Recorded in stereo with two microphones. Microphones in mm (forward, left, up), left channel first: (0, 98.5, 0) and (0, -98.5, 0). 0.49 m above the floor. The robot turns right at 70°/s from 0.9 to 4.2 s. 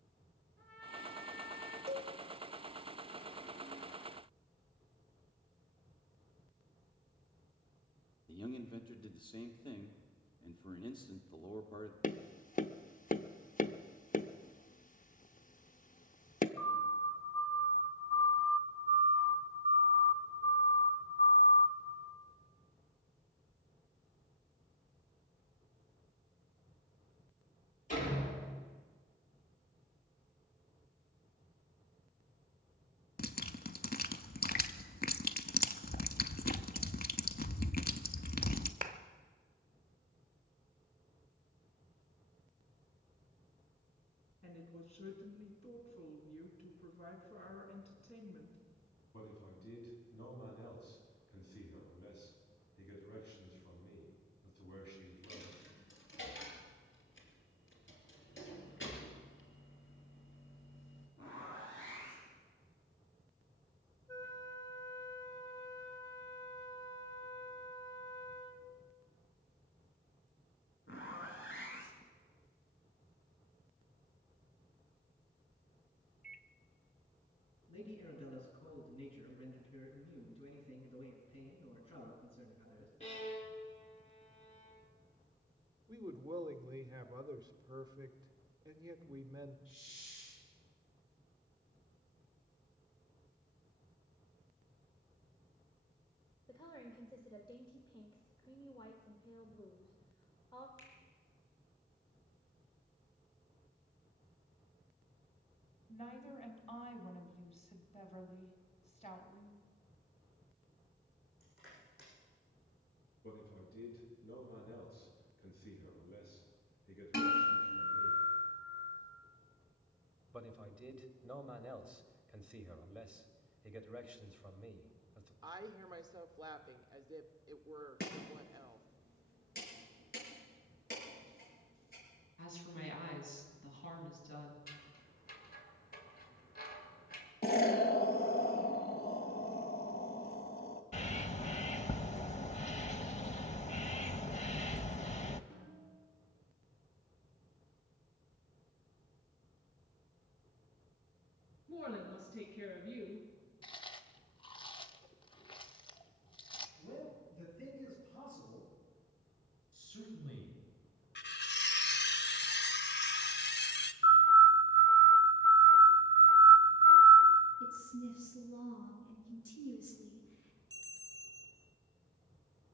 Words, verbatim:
The young inventor did the same thing, and for an instant, the lower part of the And it was certainly thoughtful of you to provide for our entertainment. But if I did, no man else can see her unless they get directions from me as to where she is dwelling. Lady Arabella's cold nature rendered her immune to anything in the way of pain or trouble concerning others. We would willingly have others perfect, and yet we men... The coloring consisted of dainty pinks, creamy whites, and pale blues. All Neither am I one of you, said Beverly, stoutly. But if I did, no man else can see her unless they get directions from me. But if I did, no man else can see her unless they get directions from me. I hear myself laughing as if it were someone else. As for my eyes, the harm is done. Moreland must take care of you. Well, the thing is possible. Certainly. It sniffs long and continuously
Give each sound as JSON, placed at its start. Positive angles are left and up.
{"t": 0.6, "sound": "a trumpet", "azimuth_deg": -95, "distance_m": 3.5}
{"t": 1.9, "sound": "a cowbell", "side_deg": -55, "distance_m": 1.8}
{"t": 8.3, "sound": "a man speaking", "side_deg": 25, "distance_m": 1.0}
{"t": 12.0, "sound": "tapping", "side_deg": 40, "distance_m": 0.6}
{"t": 16.6, "sound": "a siren", "side_deg": 25, "distance_m": 3.5}
{"t": 27.9, "sound": "a door slam", "side_deg": 40, "distance_m": 7.5}
{"t": 33.2, "sound": "dripping", "side_deg": 50, "distance_m": 0.6}
{"t": 38.8, "sound": "a clap", "side_deg": -40, "distance_m": 1.0}
{"t": 44.4, "sound": "a woman speaking", "side_deg": 35, "distance_m": 5.0}
{"t": 49.1, "sound": "a man speaking", "side_deg": 60, "distance_m": 4.0}
{"t": 55.2, "sound": "a dropped coin", "side_deg": 75, "distance_m": 3.0}
{"t": 61.2, "sound": "a zipper", "side_deg": 70, "distance_m": 7.5}
{"t": 64.1, "sound": "a flute", "side_deg": 15, "distance_m": 2.0}
{"t": 70.9, "sound": "a zipper", "side_deg": 80, "distance_m": 2.0}
{"t": 76.2, "sound": "a microwave", "side_deg": 40, "distance_m": 0.8}
{"t": 77.7, "sound": "a man speaking", "side_deg": 30, "distance_m": 7.0}
{"t": 83.0, "sound": "a violin", "side_deg": 35, "distance_m": 4.5}
{"t": 85.9, "sound": "a man speaking", "side_deg": -20, "distance_m": 1.2}
{"t": 89.7, "sound": "a hiss", "side_deg": 75, "distance_m": 6.0}
{"t": 96.5, "sound": "a woman speaking", "side_deg": 25, "distance_m": 1.3}
{"t": 100.8, "sound": "a finger snap", "side_deg": 85, "distance_m": 5.0}
{"t": 105.9, "sound": "a woman speaking", "side_deg": 35, "distance_m": 3.0}
{"t": 111.4, "sound": "crushing", "side_deg": 55, "distance_m": 9.0}
{"t": 113.2, "sound": "a man speaking", "side_deg": 55, "distance_m": 5.5}
{"t": 117.1, "sound": "a guitar", "side_deg": 55, "distance_m": 3.0}
{"t": 120.3, "sound": "a man speaking", "side_deg": -5, "distance_m": 1.9}
{"t": 125.4, "sound": "a woman speaking", "side_deg": -20, "distance_m": 0.9}
{"t": 128.0, "sound": "chopping", "side_deg": 50, "distance_m": 6.0}
{"t": 132.4, "sound": "a woman speaking", "side_deg": 75, "distance_m": 4.5}
{"t": 134.7, "sound": "scissors", "side_deg": 50, "distance_m": 2.0}
{"t": 137.4, "sound": "an explosion", "side_deg": 55, "distance_m": 0.9}
{"t": 140.9, "sound": "a bird", "side_deg": 35, "distance_m": 0.6}
{"t": 145.5, "sound": "a snare drum", "side_deg": 65, "distance_m": 9.5}
{"t": 151.7, "sound": "a woman speaking", "side_deg": 60, "distance_m": 6.5}
{"t": 153.6, "sound": "chewing", "side_deg": 25, "distance_m": 0.6}
{"t": 156.8, "sound": "a man speaking", "side_deg": 40, "distance_m": 9.5}
{"t": 159.7, "sound": "a man speaking", "side_deg": 40, "distance_m": 6.5}
{"t": 161.2, "sound": "cutlery clinking", "side_deg": 60, "distance_m": 0.6}
{"t": 164.0, "sound": "a siren", "side_deg": 65, "distance_m": 4.0}
{"t": 167.6, "sound": "a woman speaking", "side_deg": 75, "distance_m": 5.0}
{"t": 170.7, "sound": "a bell", "side_deg": -20, "distance_m": 1.1}